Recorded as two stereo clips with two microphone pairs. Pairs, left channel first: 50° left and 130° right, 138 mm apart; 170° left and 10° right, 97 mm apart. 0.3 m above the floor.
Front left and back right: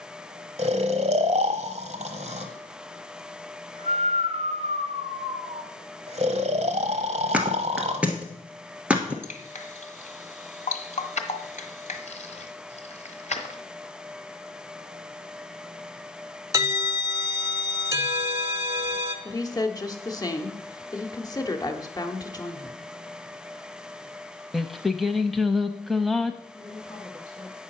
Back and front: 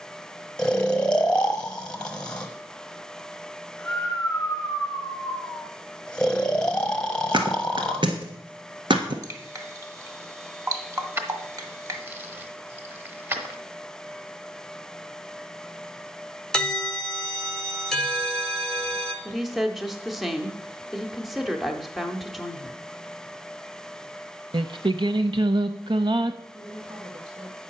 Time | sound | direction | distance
0.6 | snoring | 115° right | 1.2 m
7.3 | a thud | 50° right | 1.5 m
9.2 | dripping | 35° left | 1.0 m
11.2 | keys jangling | 45° left | 1.1 m
16.5 | a bell | 120° right | 0.9 m
19.2 | a woman speaking | 75° left | 1.0 m
24.5 | singing | 40° right | 0.5 m
26.5 | a woman speaking | straight ahead | 1.2 m